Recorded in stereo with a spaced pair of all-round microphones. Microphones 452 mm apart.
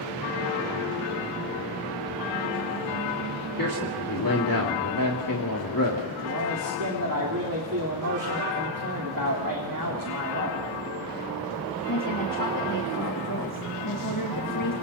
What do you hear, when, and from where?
3.6 s a man speaking: 45° left (ahead or behind), 3 m
6.2 s a man speaking: 40° right (ahead or behind), 3 m
11.9 s a woman speaking: 40° left (ahead or behind), 1.6 m